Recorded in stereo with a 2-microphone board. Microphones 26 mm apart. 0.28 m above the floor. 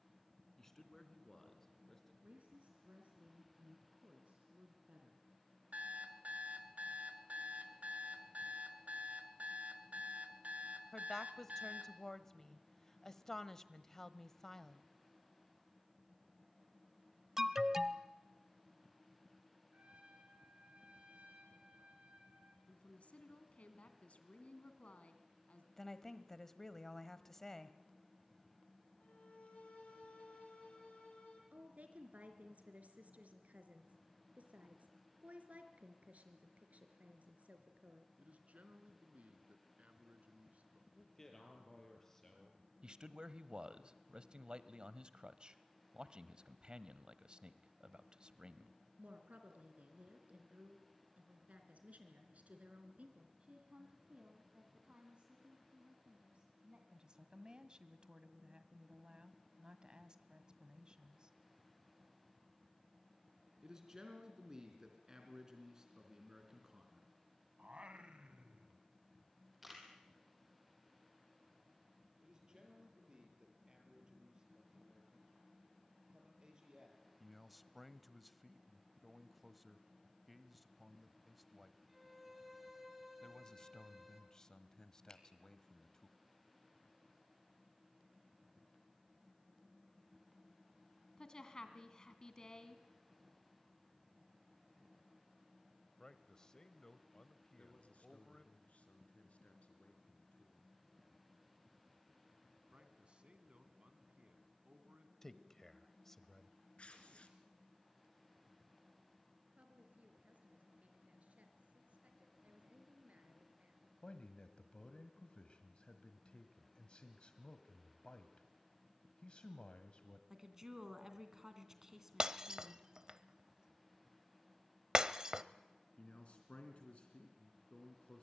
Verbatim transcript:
He stood where he was, rested. Races, wrestling, and quoits were better. Her back was turned towards me. Astonishment held me silent. And from the Citadel came back this ringing reply. As then I think that is really all I have to say. Oh, they can buy things for their sisters and cousins. Besides, boys like pincushions and picture frames and sofa pillows. It is generally believed that Aborigines... Get on by yourself. He stood where he was, resting lightly on his crutch, watching his companion like a snake about to spring. More probably they lived and grew and went back as missionaries to their own people. She had come to feel that the time was slipping through her fingers. And just like a man, she retorted with a happy-little laugh, not to ask for explanations. It is generally believed that the Aborigines of the American continent... Arr! It is generally believed that the Aborigines of the American continent... Asiatic. He now sprang to his feet and, going closer, gazed upon the paste white. There was a stone bench some ten steps away from the tomb. Such a happy, happy day. Right, the same note on the piano was over it. Some ten steps away from the tomb. Right, the same note on the piano over it. Take care, said Red. Probably few councilmen came against chess. Expected that there was anything the matter with them. Finding that the boat and provisions had been taken and seeing smoke in the bite, he surmised what... Like a jewel, every cottage casement showed. He now sprang to his feet and going close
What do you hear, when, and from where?
0.6 s a man speaking: 15° left (ahead or behind), 3 m
2.2 s a woman speaking: 65° right (ahead or behind), 2.5 m
5.7 s an alarm clock: 80° right, 1.7 m
10.9 s a woman speaking: 15° left (ahead or behind), 1.0 m
17.4 s an alarm: 20° right (ahead or behind), 0.8 m
19.7 s a trumpet: 60° right (ahead or behind), 4 m
22.7 s a woman speaking: 60° left (ahead or behind), 2.5 m
25.8 s a woman speaking: 15° left (ahead or behind), 1.2 m
29.0 s a violin: 75° left (ahead or behind), 4.5 m
31.5 s a woman speaking: 75° right (ahead or behind), 3.5 m
38.2 s a man speaking: 70° right (ahead or behind), 2.5 m
40.9 s a man speaking: 20° left (ahead or behind), 5.5 m
42.8 s a man speaking: 40° right (ahead or behind), 1.1 m
49.0 s a woman speaking: 65° right (ahead or behind), 4.5 m
53.4 s a woman speaking: 50° right (ahead or behind), 2 m
56.9 s a woman speaking: 35° right (ahead or behind), 1.7 m
63.6 s a man speaking: 25° right (ahead or behind), 4 m
67.6 s singing: 50° right (ahead or behind), 1.9 m
69.2 s a camera shutter: 10° right (ahead or behind), 5.5 m
72.2 s a man speaking: 35° right (ahead or behind), 6.5 m
77.2 s a man speaking: centre (ahead or behind), 1.1 m
81.9 s a violin: 5° right (ahead or behind), 4 m
83.2 s a man speaking: 25° left (ahead or behind), 1.4 m
85.1 s a finger snap: 25° left (ahead or behind), 2 m
91.2 s a woman speaking: 30° left (ahead or behind), 2.5 m
96.0 s a man speaking: 25° left (ahead or behind), 1.0 m
97.6 s a man speaking: 60° left (ahead or behind), 4 m
102.7 s a man speaking: 50° right (ahead or behind), 2.5 m
105.2 s a man speaking: 15° left (ahead or behind), 1.2 m
106.8 s tearing paper: 50° left (ahead or behind), 2.5 m
109.5 s a woman speaking: 65° right (ahead or behind), 4.5 m
114.0 s a man speaking: 45° left (ahead or behind), 1.4 m
120.3 s a woman speaking: 20° right (ahead or behind), 2.5 m
122.2 s breaking glass: 30° right (ahead or behind), 0.8 m
126.0 s a man speaking: 50° left (ahead or behind), 3 m